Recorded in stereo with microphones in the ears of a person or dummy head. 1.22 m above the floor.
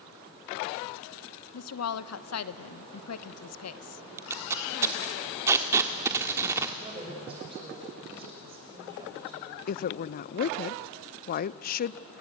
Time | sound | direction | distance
1.5 | a woman speaking | 80° left | 0.9 m
4.2 | tape being pulled | 15° right (ahead or behind) | 1.4 m
6.8 | a woman speaking | 25° right (ahead or behind) | 6 m
9.7 | a woman speaking | 45° left (ahead or behind) | 0.5 m